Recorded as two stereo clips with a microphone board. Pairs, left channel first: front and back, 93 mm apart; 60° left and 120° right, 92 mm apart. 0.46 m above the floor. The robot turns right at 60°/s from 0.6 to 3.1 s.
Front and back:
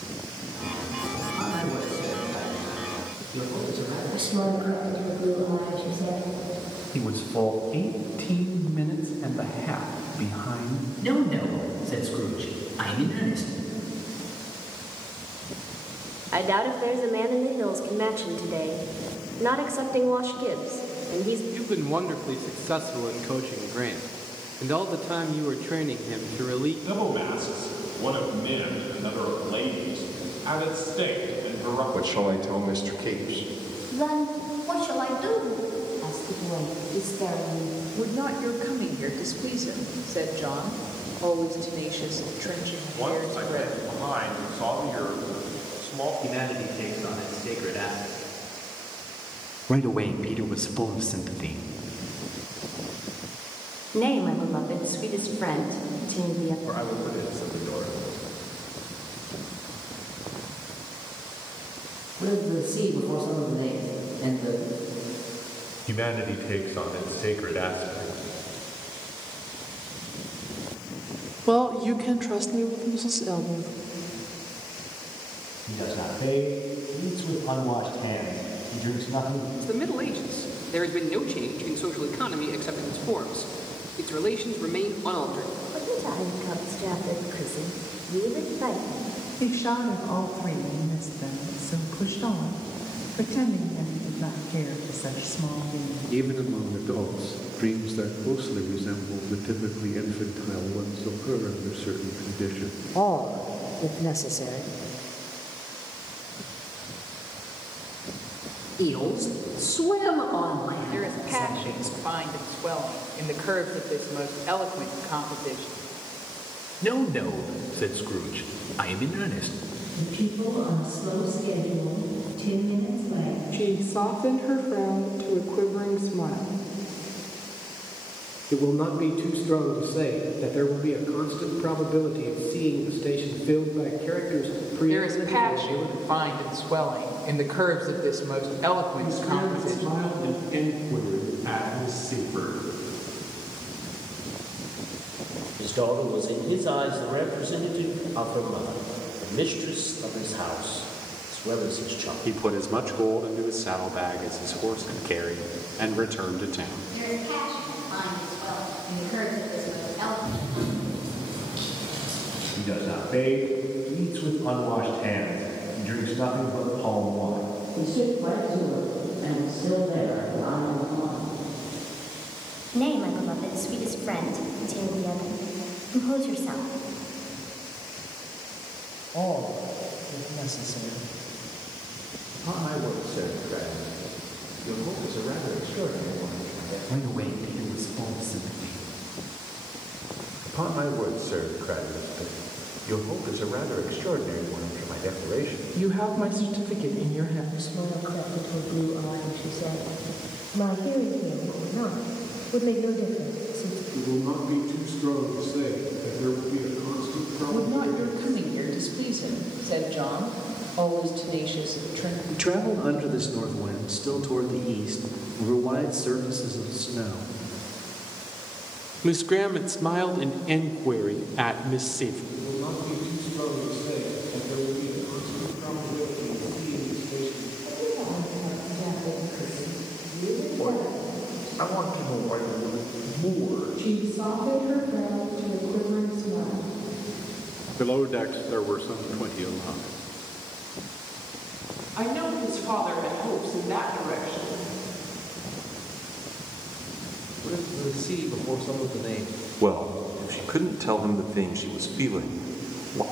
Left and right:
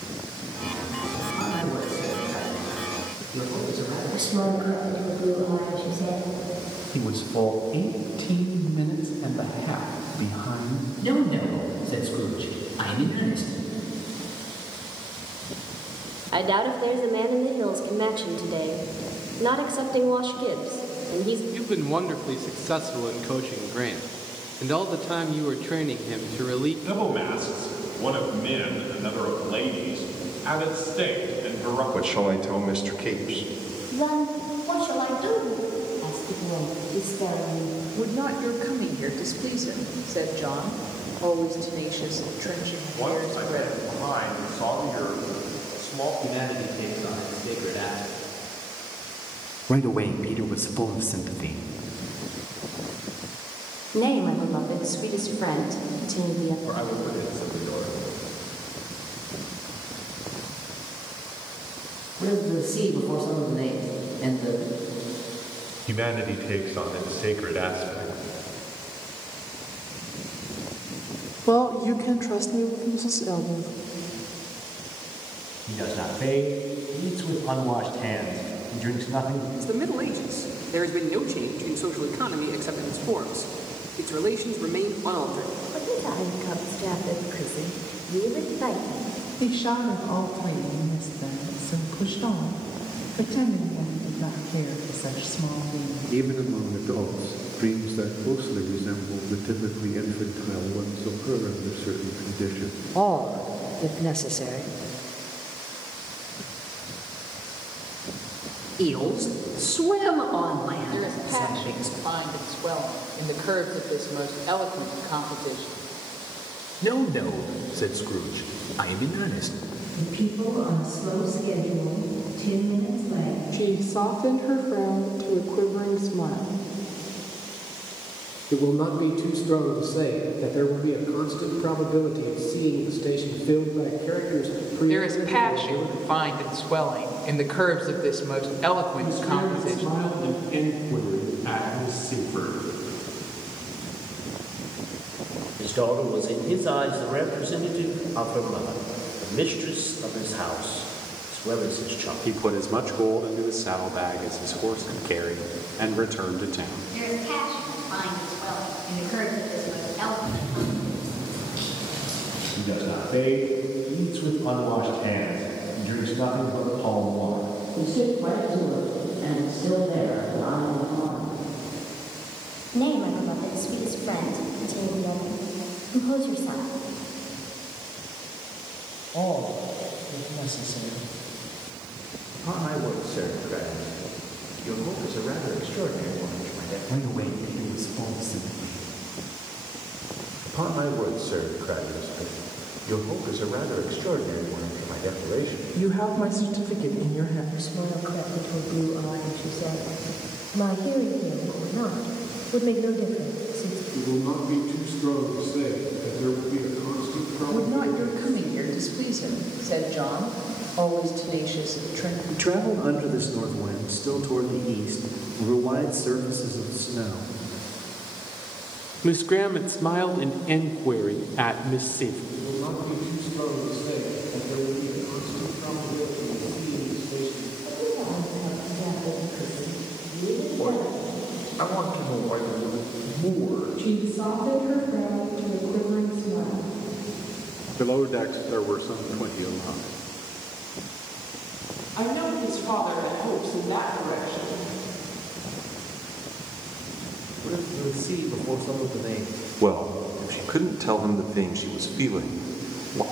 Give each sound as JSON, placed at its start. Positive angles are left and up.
{"t": 1.3, "sound": "a man speaking", "azimuth_deg": 80, "distance_m": 3.5}
{"t": 4.1, "sound": "a woman speaking", "azimuth_deg": -160, "distance_m": 4.5}
{"t": 6.9, "sound": "a man speaking", "azimuth_deg": 70, "distance_m": 2.5}
{"t": 11.0, "sound": "a man speaking", "azimuth_deg": 90, "distance_m": 4.5}
{"t": 16.3, "sound": "a woman speaking", "azimuth_deg": -125, "distance_m": 1.2}
{"t": 21.5, "sound": "a man speaking", "azimuth_deg": 165, "distance_m": 0.7}
{"t": 26.9, "sound": "a man speaking", "azimuth_deg": 165, "distance_m": 3.5}
{"t": 31.9, "sound": "a man speaking", "azimuth_deg": 160, "distance_m": 1.6}
{"t": 33.9, "sound": "a woman speaking", "azimuth_deg": 85, "distance_m": 2.5}
{"t": 38.0, "sound": "a woman speaking", "azimuth_deg": -150, "distance_m": 1.4}
{"t": 42.9, "sound": "a man speaking", "azimuth_deg": 110, "distance_m": 3.0}
{"t": 46.2, "sound": "a man speaking", "azimuth_deg": 85, "distance_m": 4.5}
{"t": 49.7, "sound": "a man speaking", "azimuth_deg": 65, "distance_m": 0.9}
{"t": 53.9, "sound": "a woman speaking", "azimuth_deg": 65, "distance_m": 1.7}
{"t": 56.7, "sound": "a man speaking", "azimuth_deg": 50, "distance_m": 2.0}
{"t": 62.2, "sound": "a man speaking", "azimuth_deg": 145, "distance_m": 4.0}
{"t": 65.9, "sound": "a man speaking", "azimuth_deg": -55, "distance_m": 1.6}
{"t": 71.5, "sound": "a woman speaking", "azimuth_deg": 95, "distance_m": 0.9}
{"t": 75.7, "sound": "a man speaking", "azimuth_deg": -10, "distance_m": 2.5}
{"t": 79.5, "sound": "a man speaking", "azimuth_deg": -70, "distance_m": 1.0}
{"t": 85.7, "sound": "a woman speaking", "azimuth_deg": 130, "distance_m": 1.5}
{"t": 89.4, "sound": "a woman speaking", "azimuth_deg": 50, "distance_m": 1.9}
{"t": 96.1, "sound": "a man speaking", "azimuth_deg": -100, "distance_m": 1.1}
{"t": 103.0, "sound": "a man speaking", "azimuth_deg": -15, "distance_m": 0.8}
{"t": 108.8, "sound": "a woman speaking", "azimuth_deg": -25, "distance_m": 1.5}
{"t": 110.9, "sound": "a woman speaking", "azimuth_deg": -115, "distance_m": 1.3}
{"t": 116.8, "sound": "a man speaking", "azimuth_deg": 65, "distance_m": 1.1}
{"t": 120.0, "sound": "a woman speaking", "azimuth_deg": -170, "distance_m": 5.5}
{"t": 123.5, "sound": "a woman speaking", "azimuth_deg": 50, "distance_m": 1.0}
{"t": 128.5, "sound": "a man speaking", "azimuth_deg": 65, "distance_m": 1.5}
{"t": 134.9, "sound": "a woman speaking", "azimuth_deg": 145, "distance_m": 1.4}
{"t": 139.0, "sound": "a man speaking", "azimuth_deg": 125, "distance_m": 4.0}
{"t": 145.6, "sound": "a man speaking", "azimuth_deg": 175, "distance_m": 2.0}
{"t": 152.2, "sound": "a man speaking", "azimuth_deg": -145, "distance_m": 0.9}
{"t": 156.9, "sound": "a woman speaking", "azimuth_deg": 160, "distance_m": 5.5}
{"t": 160.2, "sound": "running footsteps", "azimuth_deg": 180, "distance_m": 5.5}
{"t": 162.6, "sound": "a man speaking", "azimuth_deg": 70, "distance_m": 2.5}
{"t": 167.8, "sound": "a woman speaking", "azimuth_deg": 175, "distance_m": 4.0}
{"t": 172.7, "sound": "a woman speaking", "azimuth_deg": 90, "distance_m": 2.0}
{"t": 179.1, "sound": "a man speaking", "azimuth_deg": 45, "distance_m": 2.0}
{"t": 182.3, "sound": "a man speaking", "azimuth_deg": 155, "distance_m": 1.9}
{"t": 186.9, "sound": "a man speaking", "azimuth_deg": 115, "distance_m": 3.0}
{"t": 190.4, "sound": "a man speaking", "azimuth_deg": -135, "distance_m": 1.8}
{"t": 195.8, "sound": "a woman speaking", "azimuth_deg": 110, "distance_m": 1.6}
{"t": 197.5, "sound": "a woman speaking", "azimuth_deg": 30, "distance_m": 1.7}
{"t": 203.9, "sound": "a man speaking", "azimuth_deg": 130, "distance_m": 4.0}
{"t": 207.5, "sound": "a woman speaking", "azimuth_deg": -170, "distance_m": 2.0}
{"t": 212.3, "sound": "a man speaking", "azimuth_deg": -115, "distance_m": 1.4}
{"t": 219.0, "sound": "a man speaking", "azimuth_deg": 100, "distance_m": 0.7}
{"t": 222.3, "sound": "a man speaking", "azimuth_deg": 30, "distance_m": 2.5}
{"t": 227.7, "sound": "a woman speaking", "azimuth_deg": -160, "distance_m": 2.5}
{"t": 230.6, "sound": "a man speaking", "azimuth_deg": 35, "distance_m": 2.0}
{"t": 233.8, "sound": "a woman speaking", "azimuth_deg": 130, "distance_m": 6.0}
{"t": 237.8, "sound": "a man speaking", "azimuth_deg": 50, "distance_m": 0.9}
{"t": 242.0, "sound": "a woman speaking", "azimuth_deg": 110, "distance_m": 3.5}
{"t": 247.4, "sound": "a man speaking", "azimuth_deg": -75, "distance_m": 1.5}
{"t": 249.6, "sound": "a man speaking", "azimuth_deg": -145, "distance_m": 1.0}